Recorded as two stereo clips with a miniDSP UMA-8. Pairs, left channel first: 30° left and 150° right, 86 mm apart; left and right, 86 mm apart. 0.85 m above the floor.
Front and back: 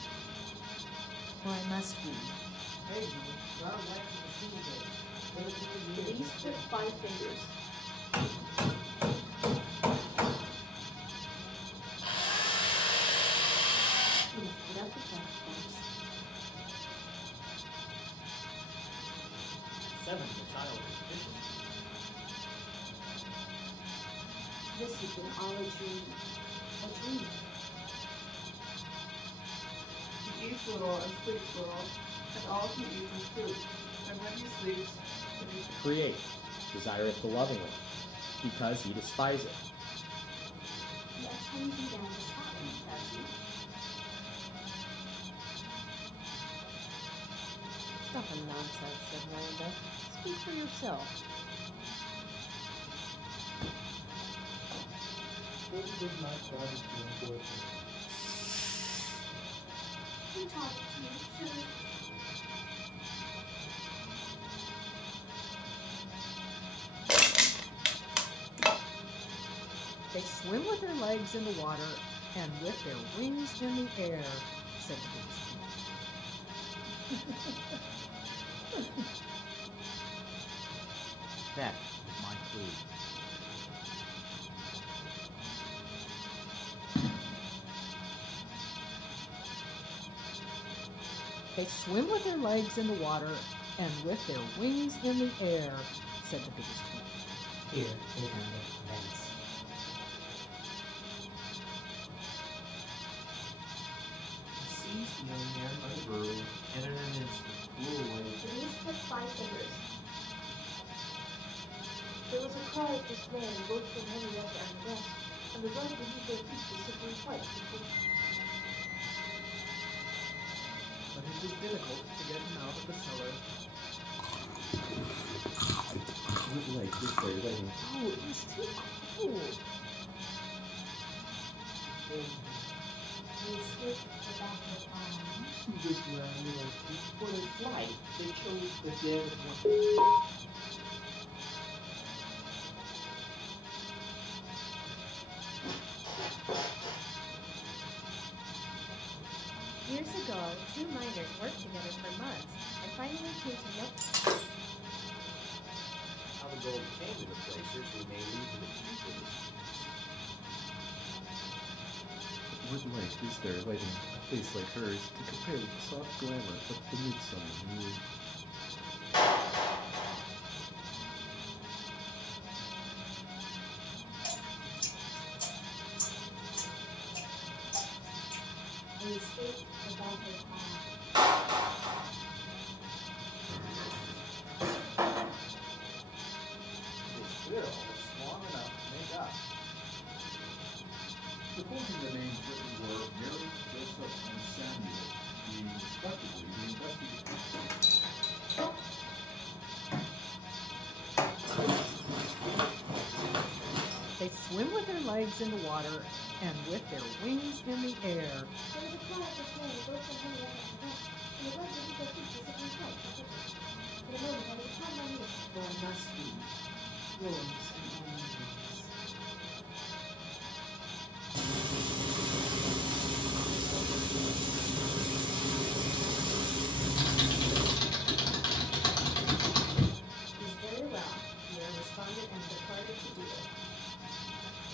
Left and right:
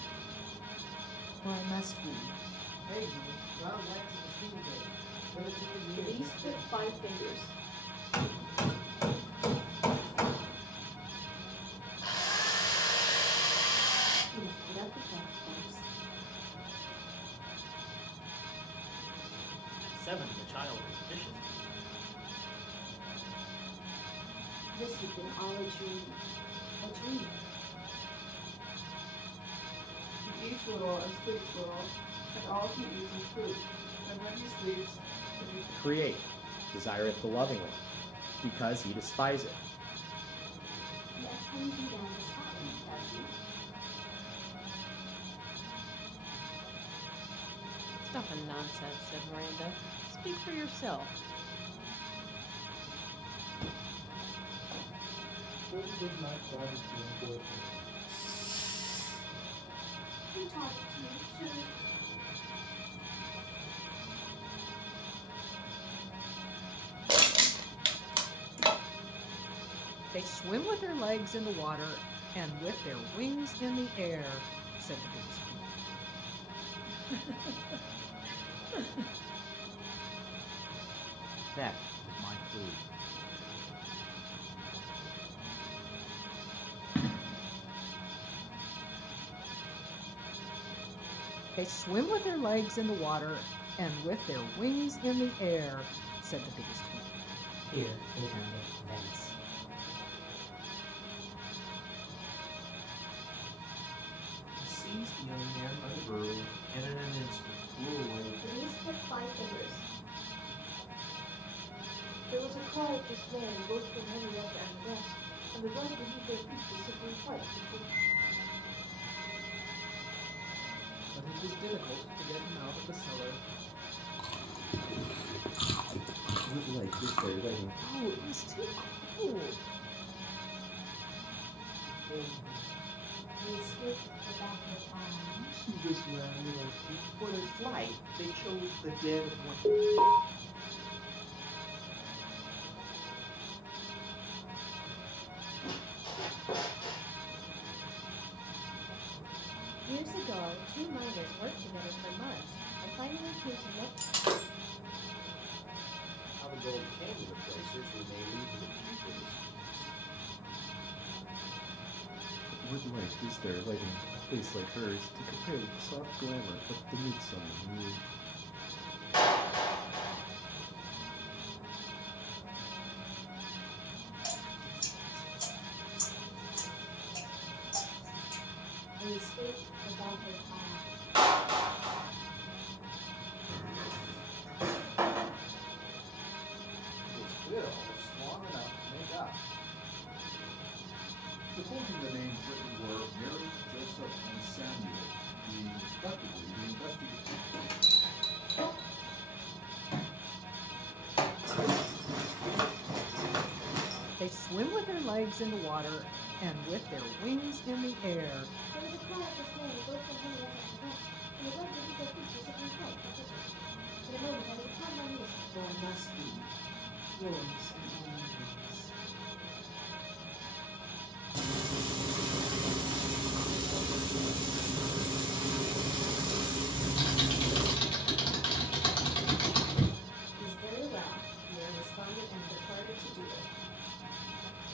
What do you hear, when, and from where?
1.4 s a woman speaking: 120° left, 0.8 m
2.9 s a man speaking: 120° right, 2.5 m
6.0 s a woman speaking: 80° left, 3 m
8.1 s hammering: 145° left, 2 m
12.0 s a drill: 50° left, 3 m
14.3 s a woman speaking: 100° right, 2 m
19.8 s a man speaking: 5° left, 1.5 m
24.8 s a woman speaking: 75° left, 2.0 m
30.2 s a woman speaking: 95° left, 4 m
35.7 s a man speaking: 40° left, 0.6 m
41.2 s a woman speaking: 95° left, 3.5 m
48.0 s a woman speaking: 175° left, 0.6 m
53.6 s an explosion: 100° right, 3.5 m
55.7 s a man speaking: 110° right, 2.5 m
58.1 s a hiss: 110° left, 1.3 m
60.3 s a woman speaking: 120° left, 3 m
61.8 s a flute: 80° left, 3.5 m
67.1 s crushing: 65° right, 1.2 m
70.1 s a woman speaking: straight ahead, 0.6 m
76.9 s a giggle: 170° right, 0.9 m
81.6 s a man speaking: 130° left, 0.7 m
87.0 s an explosion: 20° left, 1.2 m
91.6 s a woman speaking: 45° left, 0.5 m
97.7 s a man speaking: 75° left, 4 m
104.6 s a man speaking: 145° left, 2 m
108.4 s a woman speaking: 95° left, 3.5 m
112.3 s a woman speaking: 100° right, 2.5 m
117.9 s a flute: 45° left, 3 m
121.2 s a man speaking: 85° right, 1.4 m
124.2 s chewing: 85° left, 1.1 m
126.3 s a man speaking: 105° left, 1.9 m
127.8 s a woman speaking: 70° left, 0.9 m
132.1 s a man speaking: 95° right, 2.5 m
133.4 s a woman speaking: 100° left, 4.5 m
135.3 s a man speaking: 120° right, 1.6 m
137.2 s a woman speaking: 150° right, 1.7 m
139.7 s an alarm: 120° right, 2 m
145.6 s a squeak: 70° left, 2.5 m
149.9 s a woman speaking: 70° right, 1.0 m
154.0 s breaking glass: 95° right, 2.0 m
156.4 s a man speaking: 110° left, 3 m
162.5 s a man speaking: 125° left, 1.3 m
169.1 s a clap: 70° left, 4 m
174.2 s dripping: 65° left, 4 m
179.0 s a woman speaking: 145° right, 3 m
181.2 s a clap: 110° right, 1.9 m
183.5 s a drawer: 120° right, 0.7 m
187.1 s a man speaking: 80° left, 3.5 m
191.6 s a man speaking: 140° right, 2.5 m
197.3 s a bell: 90° left, 1.2 m
201.4 s a rattle: 130° right, 1.9 m
204.2 s a woman speaking: 105° right, 0.5 m
208.7 s a woman speaking: 60° left, 1.7 m
215.5 s a woman speaking: 105° left, 3 m
221.3 s frying: 120° right, 1.9 m
226.8 s typing on a keyboard: 75° left, 3 m
230.3 s a woman speaking: 85° left, 3.5 m